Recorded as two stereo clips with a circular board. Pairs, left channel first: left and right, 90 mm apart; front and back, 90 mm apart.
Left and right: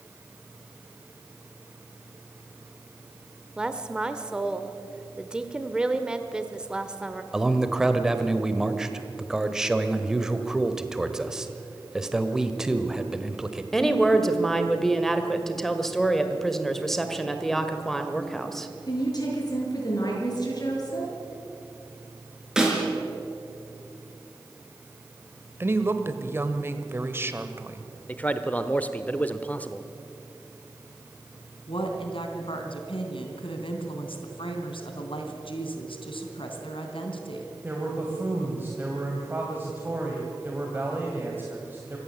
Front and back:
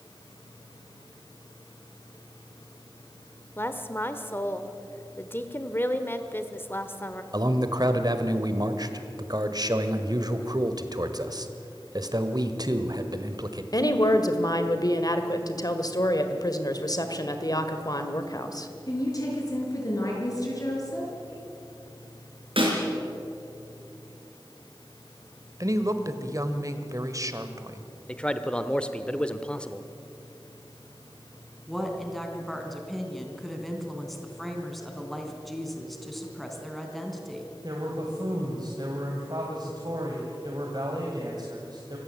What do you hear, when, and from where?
3.6 s a woman speaking: 25° right, 1.1 m
7.3 s a man speaking: 170° right, 1.3 m
13.7 s a woman speaking: 5° left, 1.7 m
18.9 s a woman speaking: 50° left, 6 m
22.6 s a snare drum: 175° right, 4.5 m
25.6 s a woman speaking: 145° right, 1.5 m
28.1 s a man speaking: 55° left, 0.9 m
31.7 s a woman speaking: 90° left, 3 m
37.6 s a man speaking: 155° right, 2.5 m